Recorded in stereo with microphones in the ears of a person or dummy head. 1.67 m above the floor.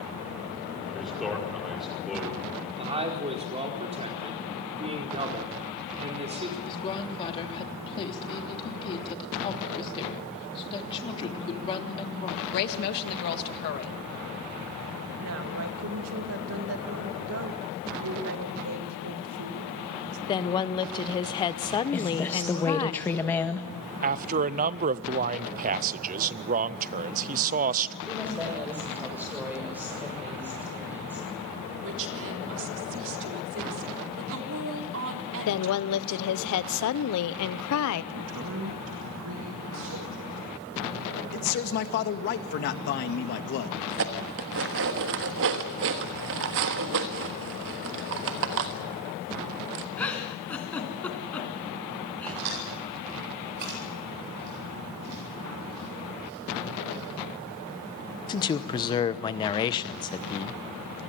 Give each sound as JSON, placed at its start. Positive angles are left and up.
{"t": 0.9, "sound": "a man speaking", "side_deg": 0, "distance_m": 5.0}
{"t": 2.8, "sound": "a man speaking", "side_deg": -30, "distance_m": 4.5}
{"t": 6.7, "sound": "a woman speaking", "side_deg": 25, "distance_m": 3.0}
{"t": 12.5, "sound": "a woman speaking", "side_deg": 55, "distance_m": 2.5}
{"t": 15.2, "sound": "a woman speaking", "side_deg": -80, "distance_m": 2.5}
{"t": 20.3, "sound": "a woman speaking", "side_deg": 20, "distance_m": 0.9}
{"t": 21.9, "sound": "a woman speaking", "side_deg": 10, "distance_m": 1.8}
{"t": 24.0, "sound": "a man speaking", "side_deg": -40, "distance_m": 0.6}
{"t": 28.0, "sound": "a woman speaking", "side_deg": -5, "distance_m": 8.0}
{"t": 31.8, "sound": "a woman speaking", "side_deg": -70, "distance_m": 3.5}
{"t": 35.5, "sound": "a woman speaking", "side_deg": 85, "distance_m": 1.1}
{"t": 38.1, "sound": "a man speaking", "side_deg": -70, "distance_m": 2.0}
{"t": 41.3, "sound": "a man speaking", "side_deg": 50, "distance_m": 2.0}
{"t": 43.9, "sound": "dishes clattering", "side_deg": -55, "distance_m": 1.4}
{"t": 50.0, "sound": "a giggle", "side_deg": 10, "distance_m": 3.0}
{"t": 52.4, "sound": "chewing", "side_deg": -55, "distance_m": 8.0}
{"t": 58.3, "sound": "a man speaking", "side_deg": 20, "distance_m": 1.0}